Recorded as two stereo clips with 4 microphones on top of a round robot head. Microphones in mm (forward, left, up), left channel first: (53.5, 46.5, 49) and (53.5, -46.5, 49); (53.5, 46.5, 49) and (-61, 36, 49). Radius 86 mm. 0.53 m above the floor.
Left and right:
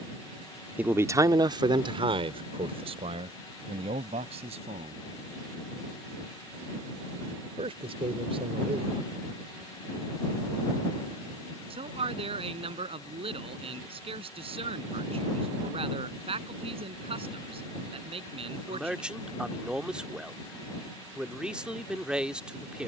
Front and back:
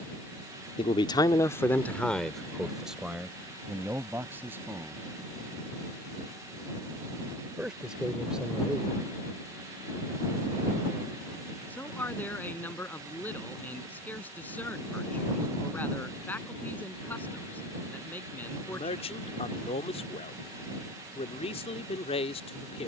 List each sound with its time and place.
0.8 s a man speaking: 20° right; by 5.0 s 100° right
7.6 s a man speaking: 90° right
11.7 s a man speaking: 75° right
18.7 s a man speaking: 10° right